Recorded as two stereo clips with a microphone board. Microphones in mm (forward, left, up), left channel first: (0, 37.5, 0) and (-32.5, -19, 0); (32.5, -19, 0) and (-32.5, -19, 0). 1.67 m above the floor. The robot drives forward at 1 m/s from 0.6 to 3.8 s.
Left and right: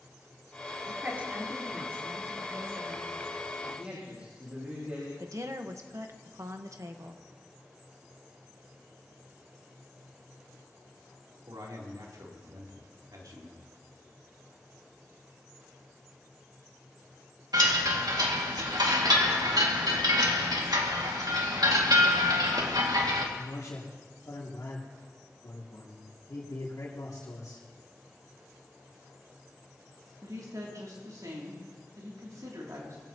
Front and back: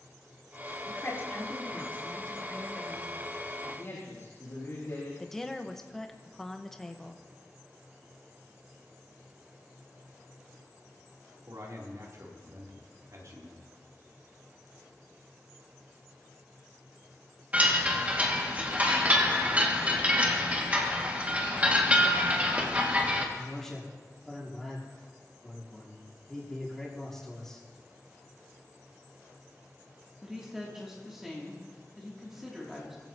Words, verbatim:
Correct. I'm thinking now. I'm thinking of the uh, at the entrance to the Rue de. The dinner was put upon the table. For I am naturally limited, as you know. Marcia, but I'm glad, Lord Gordon. He'd be a great loss to us. But he said just the same that he considered I was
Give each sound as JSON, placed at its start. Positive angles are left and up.
{"t": 0.8, "sound": "a woman speaking", "azimuth_deg": -50, "distance_m": 4.5}
{"t": 3.6, "sound": "a man speaking", "azimuth_deg": -50, "distance_m": 8.5}
{"t": 5.2, "sound": "a woman speaking", "azimuth_deg": -80, "distance_m": 1.3}
{"t": 11.5, "sound": "a man speaking", "azimuth_deg": -145, "distance_m": 3.5}
{"t": 17.5, "sound": "a chime", "azimuth_deg": -110, "distance_m": 2.5}
{"t": 23.4, "sound": "a man speaking", "azimuth_deg": 90, "distance_m": 3.0}
{"t": 30.2, "sound": "a woman speaking", "azimuth_deg": -95, "distance_m": 3.0}